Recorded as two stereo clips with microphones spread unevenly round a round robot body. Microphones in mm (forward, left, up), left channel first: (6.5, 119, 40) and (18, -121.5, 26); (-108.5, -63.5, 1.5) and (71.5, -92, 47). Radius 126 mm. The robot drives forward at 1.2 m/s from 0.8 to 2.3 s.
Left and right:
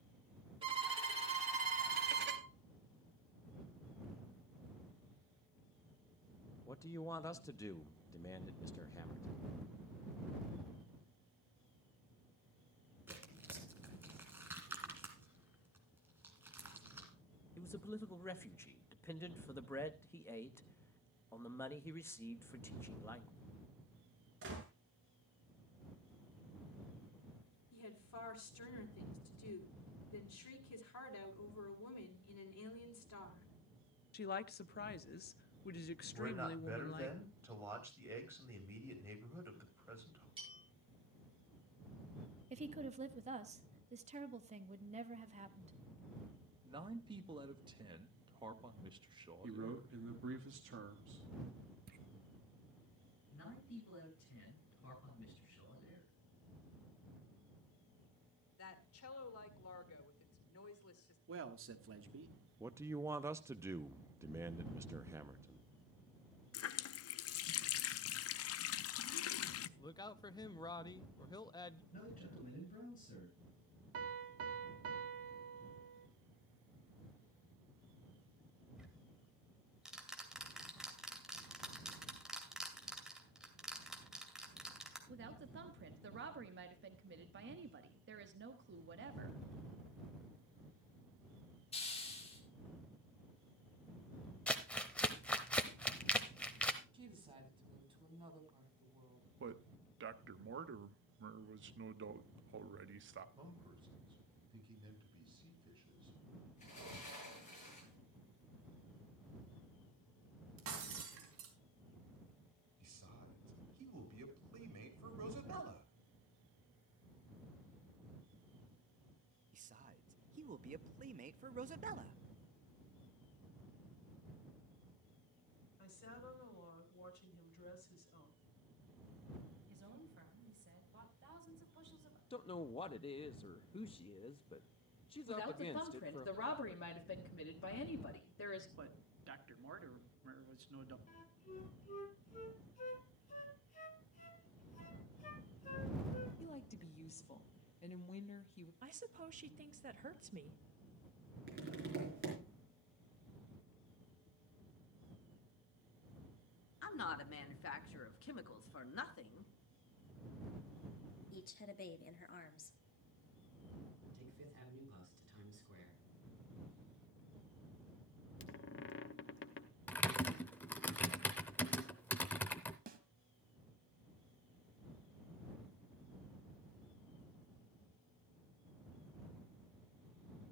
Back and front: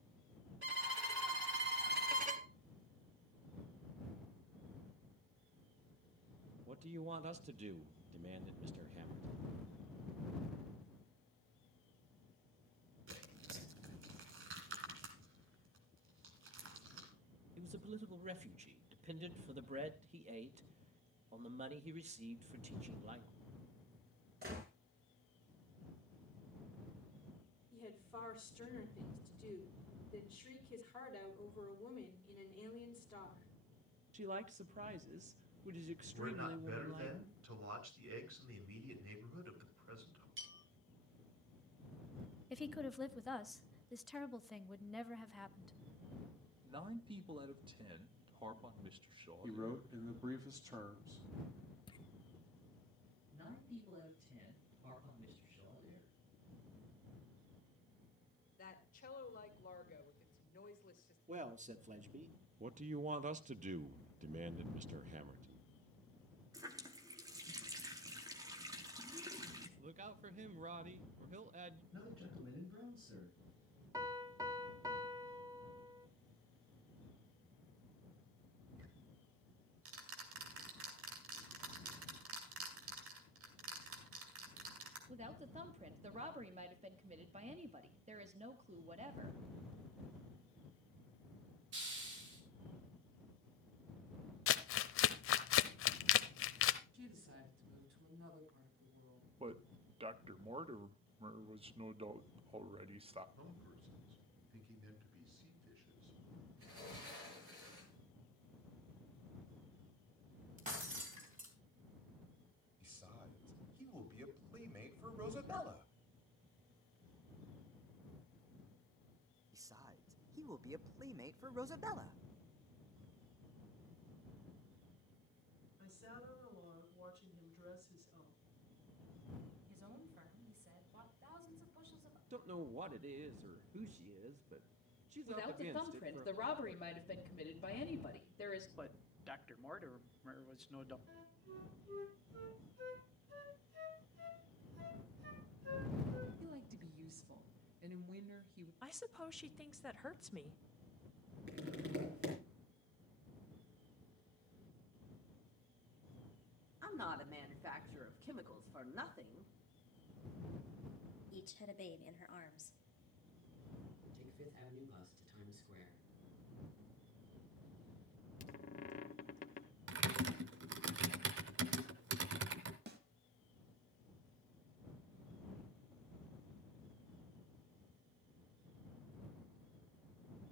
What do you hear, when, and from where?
0.6 s a violin: 20° right, 2.5 m; by 2.5 s 60° right, 1.2 m
6.7 s a man speaking: 25° left, 0.7 m
13.1 s tearing paper: 5° right, 2 m
17.6 s a man speaking: 20° left, 0.9 m
24.4 s a gunshot: 45° right, 5 m
27.7 s a woman speaking: 90° left, 2.5 m
34.1 s a woman speaking: 50° left, 0.7 m
36.1 s a man speaking: 10° right, 4 m
40.4 s a bell: 20° right, 10 m
42.5 s a woman speaking: 120° right, 1.2 m
46.6 s a man speaking: 65° right, 1.1 m
49.4 s a man speaking: 90° right, 1.4 m
51.9 s footsteps: 120° right, 0.7 m
53.3 s a man speaking: 55° left, 8.5 m
58.6 s a woman speaking: 125° left, 1.9 m
61.3 s a man speaking: 65° right, 1.4 m
62.6 s a man speaking: 30° right, 0.6 m
66.5 s a running tap: 70° left, 0.5 m
69.8 s a man speaking: 30° left, 0.5 m
71.9 s a man speaking: 35° left, 10 m
73.9 s a piano: 85° right, 1.6 m
78.7 s ticking: straight ahead, 2.5 m
85.1 s a woman speaking: 65° right, 1.2 m
91.7 s a hiss: 25° left, 2.5 m
94.5 s crumpling: 175° left, 0.9 m
96.9 s a woman speaking: 20° right, 4.5 m
99.4 s a man speaking: 75° right, 1.0 m
103.4 s a man speaking: 15° right, 4.5 m
106.6 s a sliding door: 30° left, 9.5 m
110.6 s breaking glass: 55° right, 4 m
112.8 s a man speaking: 80° right, 3 m
119.5 s a man speaking: 90° right, 0.6 m
125.8 s a woman speaking: 40° left, 4.5 m
129.7 s a woman speaking: 45° right, 4.5 m
132.3 s a woman speaking: 35° left, 0.5 m
135.3 s a woman speaking: 125° left, 1.5 m
138.8 s a man speaking: 105° right, 1.4 m
141.1 s a flute: 35° left, 1.5 m
146.4 s a woman speaking: 35° left, 1.2 m
148.8 s a woman speaking: 115° right, 0.9 m
151.5 s tapping: 35° right, 4 m
156.8 s a woman speaking: 75° left, 1.3 m
161.3 s a woman speaking: 140° left, 1.2 m
164.1 s a man speaking: 45° right, 8 m
168.4 s a squeak: 135° left, 1.0 m
169.9 s typing on a keyboard: 10° left, 0.7 m
172.9 s a snare drum: 30° right, 1.2 m